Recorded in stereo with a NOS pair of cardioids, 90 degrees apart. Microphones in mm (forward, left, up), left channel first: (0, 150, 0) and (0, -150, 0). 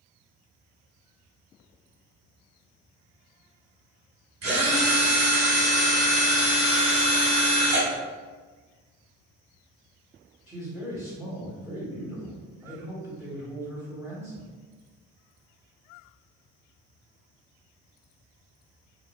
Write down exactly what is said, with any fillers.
She's very small and very beautiful. I had hoped that they would hold her for ransom.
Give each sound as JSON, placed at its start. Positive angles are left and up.
{"t": 4.4, "sound": "a drill", "azimuth_deg": -55, "distance_m": 1.6}
{"t": 10.5, "sound": "a man speaking", "azimuth_deg": 0, "distance_m": 1.8}